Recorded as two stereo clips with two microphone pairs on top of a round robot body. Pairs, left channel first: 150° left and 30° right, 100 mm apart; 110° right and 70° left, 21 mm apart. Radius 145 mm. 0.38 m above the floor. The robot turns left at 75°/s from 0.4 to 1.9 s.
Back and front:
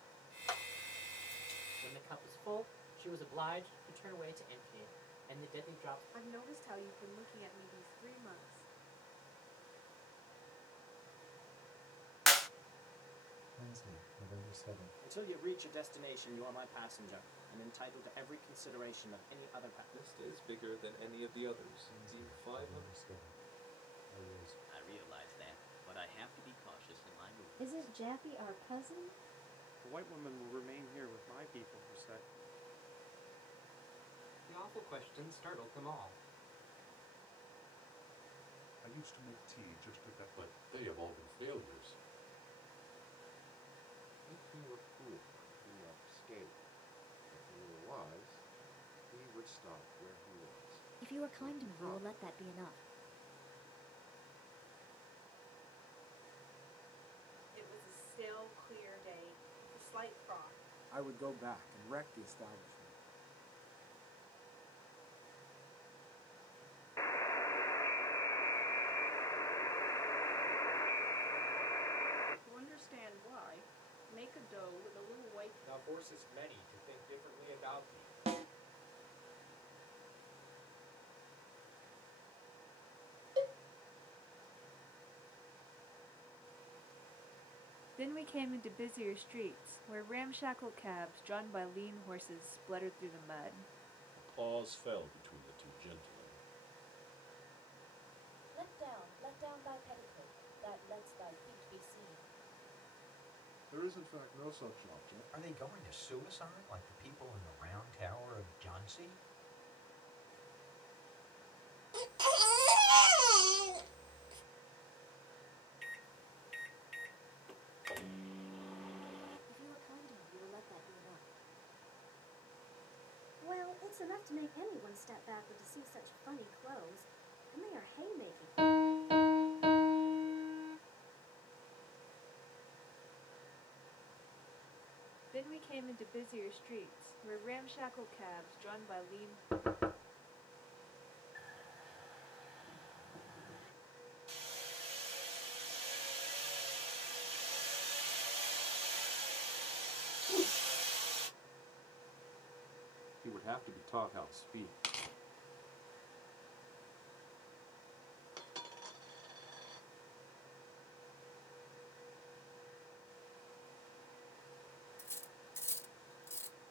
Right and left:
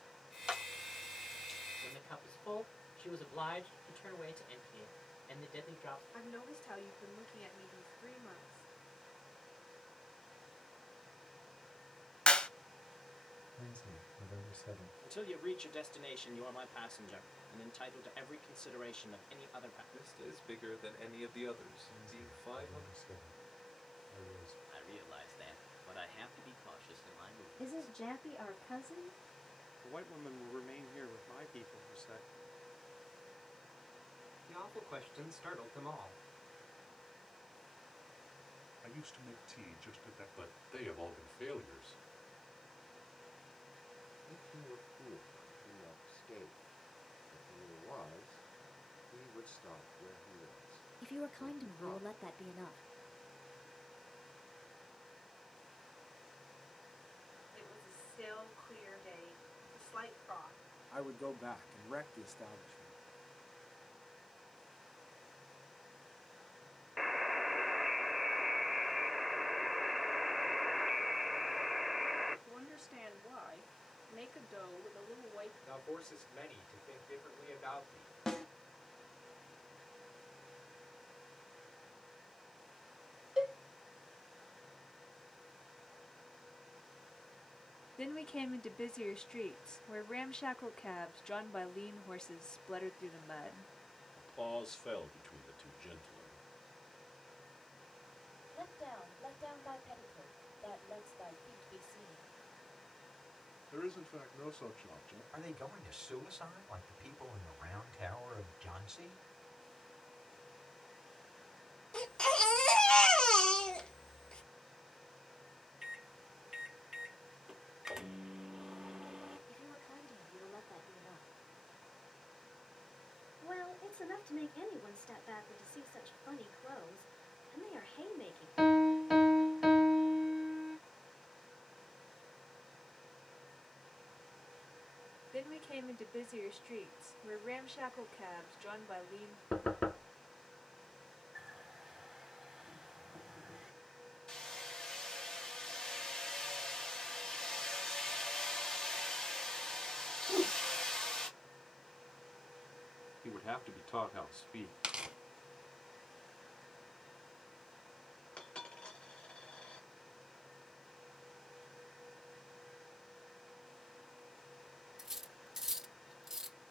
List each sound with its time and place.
0.5 s a clap: 95° left, 1.6 m; by 0.6 s 85° left, 1.6 m
1.8 s a man speaking: 70° right, 1.7 m; by 6.0 s 75° right, 1.7 m
6.1 s a woman speaking: 60° right, 1.3 m
12.3 s a clap: 120° right, 1.0 m
13.6 s a man speaking: 80° right, 2.0 m
15.0 s a man speaking: 50° right, 1.3 m
19.9 s a man speaking: 5° right, 1.6 m
21.9 s a man speaking: 60° right, 2 m
24.7 s a man speaking: 50° left, 1.5 m
27.6 s a woman speaking: 30° right, 1.3 m
29.8 s a man speaking: 65° right, 0.8 m
34.5 s a man speaking: 75° left, 2.5 m
38.8 s a man speaking: 100° left, 1.6 m
40.4 s a man speaking: 15° right, 2 m
44.3 s a man speaking: 105° right, 1.4 m
51.0 s a woman speaking: 50° left, 0.8 m
57.5 s a woman speaking: 40° right, 2.5 m
60.9 s a man speaking: 15° left, 0.9 m
67.0 s a buzzer: 115° left, 1.0 m
72.5 s a woman speaking: 45° left, 1.7 m
75.7 s a man speaking: 40° right, 2.5 m
78.3 s a snare drum: 35° right, 1.0 m
83.4 s a cowbell: 20° left, 0.7 m
88.0 s a woman speaking: 65° right, 0.8 m
94.2 s a man speaking: 30° right, 1.6 m
98.5 s a woman speaking: 40° right, 2.5 m
103.7 s a man speaking: 50° right, 1.2 m
105.3 s a man speaking: 55° left, 3 m
111.9 s a baby crying: 55° right, 1.5 m
115.8 s a microwave: 60° left, 0.8 m
119.5 s a woman speaking: 65° right, 1.4 m
123.4 s a woman speaking: 80° right, 1.2 m
128.6 s a piano: straight ahead, 1.1 m
135.3 s a woman speaking: 80° left, 1.7 m
139.5 s knocking: 130° right, 1.2 m
141.3 s a bird: 55° left, 3 m
144.3 s hammering: 40° right, 2 m
150.3 s a whoosh: 95° left, 0.6 m
153.2 s a man speaking: 60° right, 1.2 m
154.8 s tearing paper: 70° left, 1.2 m
158.4 s a dropped coin: 80° right, 1.4 m
165.0 s cutlery clinking: 90° left, 0.5 m